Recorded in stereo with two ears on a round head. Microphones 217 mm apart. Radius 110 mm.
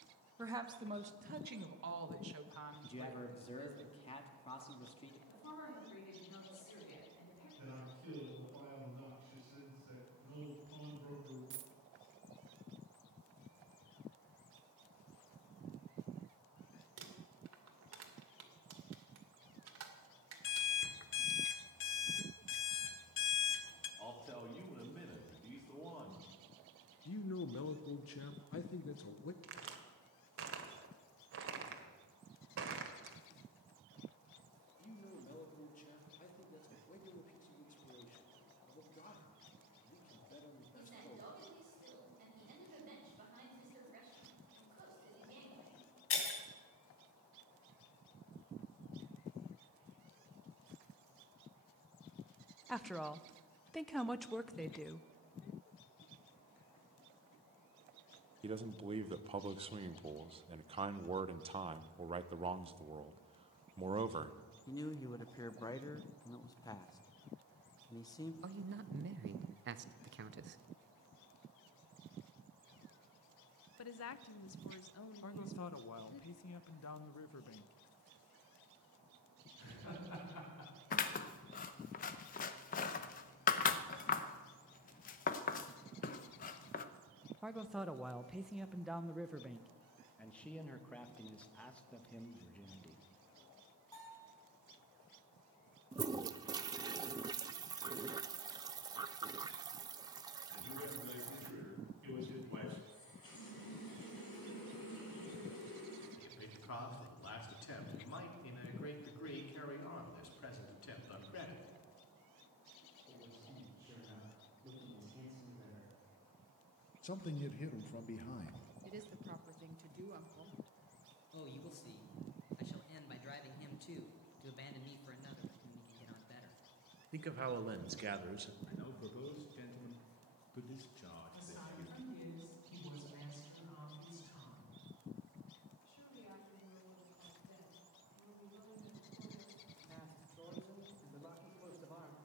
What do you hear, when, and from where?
0.4 s a woman speaking: 10° right (ahead or behind), 1.2 m; by 3.8 s 80° right, 1.8 m
2.8 s a man speaking: 25° left (ahead or behind), 1.9 m
5.3 s a woman speaking: 65° left (ahead or behind), 3.5 m
7.6 s a man speaking: 70° right (ahead or behind), 5.5 m
11.5 s a dropped coin: 45° right (ahead or behind), 0.8 m
17.0 s crumpling: 70° right (ahead or behind), 2 m
20.4 s an alarm clock: 45° left (ahead or behind), 1.4 m
24.0 s a man speaking: 5° left (ahead or behind), 2.5 m
27.1 s a man speaking: 55° left (ahead or behind), 0.8 m
29.4 s a crack: 55° right (ahead or behind), 1.9 m
34.8 s a man speaking: 30° left (ahead or behind), 2.5 m
40.7 s a woman speaking: 30° right (ahead or behind), 6 m
46.1 s breaking glass: 50° left (ahead or behind), 3.5 m
52.7 s a woman speaking: centre (ahead or behind), 0.5 m
58.4 s a man speaking: 20° right (ahead or behind), 0.8 m
64.7 s a man speaking: 15° left (ahead or behind), 0.7 m
68.4 s a man speaking: 45° right (ahead or behind), 0.7 m
73.8 s a woman speaking: 60° left (ahead or behind), 0.8 m
75.2 s a man speaking: 60° left (ahead or behind), 0.8 m
79.6 s laughter: 60° left (ahead or behind), 6.5 m
80.9 s scissors: 30° left (ahead or behind), 0.7 m
87.4 s a man speaking: centre (ahead or behind), 0.5 m
90.2 s a man speaking: 5° left (ahead or behind), 1.1 m
93.9 s a bell: 15° left (ahead or behind), 6 m
95.9 s a toilet flushing: 15° right (ahead or behind), 0.5 m
100.5 s a man speaking: 45° right (ahead or behind), 8 m
102.9 s a running tap: 20° left (ahead or behind), 5.5 m
106.2 s a man speaking: 60° left (ahead or behind), 3 m
113.1 s a man speaking: 10° right (ahead or behind), 3.5 m
117.0 s a man speaking: 30° left (ahead or behind), 1.1 m
118.8 s a woman speaking: 35° right (ahead or behind), 0.8 m
121.3 s a man speaking: 40° left (ahead or behind), 1.1 m
127.1 s a man speaking: 40° right (ahead or behind), 1.1 m
128.6 s a man speaking: 45° left (ahead or behind), 1.0 m
131.3 s a woman speaking: 85° left, 5 m
135.8 s a woman speaking: 75° left (ahead or behind), 5.5 m
139.7 s a man speaking: 10° left (ahead or behind), 2.5 m